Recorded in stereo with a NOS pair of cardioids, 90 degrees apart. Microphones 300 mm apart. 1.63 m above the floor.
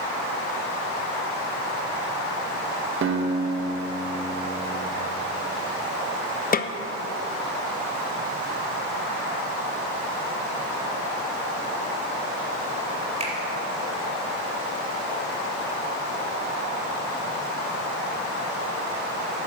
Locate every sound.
3.0 s a guitar: 45° right, 1.7 m
6.5 s a snare drum: 30° left, 0.7 m
13.2 s a finger snap: 20° right, 3.5 m